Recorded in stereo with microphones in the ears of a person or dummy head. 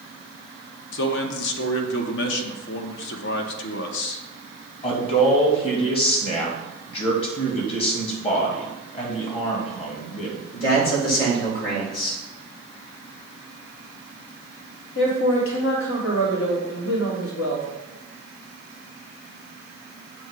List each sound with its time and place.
0.9 s a man speaking: 70° left (ahead or behind), 0.8 m
4.8 s a man speaking: 35° left (ahead or behind), 1.6 m
10.5 s a man speaking: 55° left (ahead or behind), 2.5 m
14.9 s a man speaking: 80° left, 2 m